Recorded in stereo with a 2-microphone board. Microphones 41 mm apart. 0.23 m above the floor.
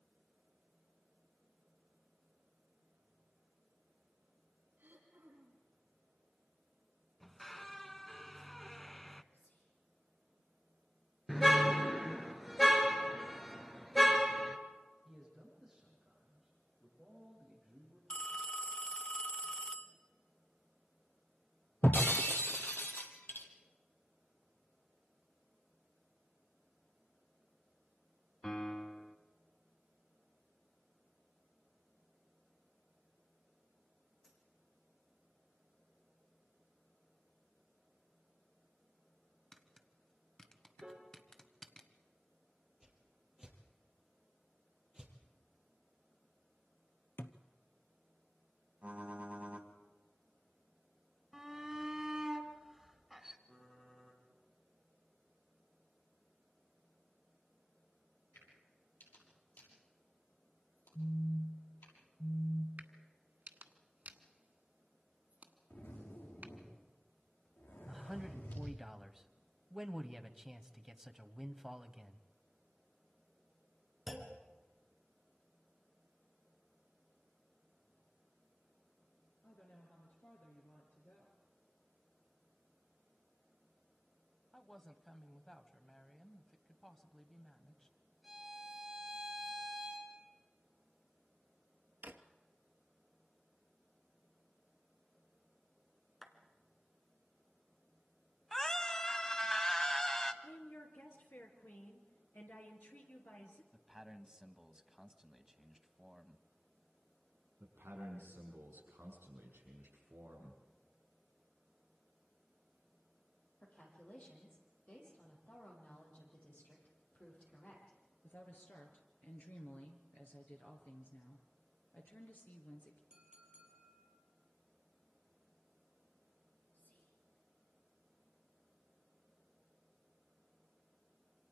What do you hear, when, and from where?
4.8 s throat clearing: 55° right (ahead or behind), 8.5 m
7.2 s a squeak: 5° left (ahead or behind), 0.7 m
9.3 s whispering: 70° left (ahead or behind), 9 m
11.3 s a car horn: 5° left (ahead or behind), 2 m
15.1 s a man speaking: 10° right (ahead or behind), 9.5 m
18.1 s a phone ringing: 20° left (ahead or behind), 0.9 m
21.8 s breaking glass: 65° left (ahead or behind), 2 m
28.4 s a piano: 20° left (ahead or behind), 1.2 m
34.2 s a dropped coin: centre (ahead or behind), 4.5 m
39.5 s tapping: 15° left (ahead or behind), 1.3 m
40.8 s a piano: 25° right (ahead or behind), 4 m
42.8 s a whoosh: 20° right (ahead or behind), 3 m
47.2 s a thud: 90° left, 0.9 m
48.8 s typing on a keyboard: 40° right (ahead or behind), 1.7 m
51.3 s a shout: 15° right (ahead or behind), 1.6 m
53.5 s typing on a keyboard: 25° left (ahead or behind), 4.5 m
58.4 s a crack: 75° left (ahead or behind), 6.5 m
61.0 s a phone buzzing: 20° left (ahead or behind), 1.6 m
62.8 s a crack: 45° right (ahead or behind), 1.2 m
65.7 s a zipper: 85° left, 8.5 m
67.9 s a man speaking: 15° right (ahead or behind), 1.0 m
74.1 s a clunk: centre (ahead or behind), 3 m
79.4 s a woman speaking: 55° left (ahead or behind), 3.5 m
84.5 s a woman speaking: 15° left (ahead or behind), 1.2 m
88.2 s a violin: centre (ahead or behind), 4.5 m
92.0 s a drawer: 60° right (ahead or behind), 1.0 m
96.2 s a clap: centre (ahead or behind), 2.0 m
98.5 s a scream: 15° left (ahead or behind), 1.2 m
100.4 s a woman speaking: 65° left (ahead or behind), 4 m
103.7 s a man speaking: 20° right (ahead or behind), 1.1 m
107.6 s a man speaking: 80° right, 7 m
113.6 s a woman speaking: 45° left (ahead or behind), 7.5 m
118.2 s a woman speaking: 60° left (ahead or behind), 3.5 m
123.1 s a clink: 30° right (ahead or behind), 4 m
126.7 s whispering: 60° left (ahead or behind), 2.5 m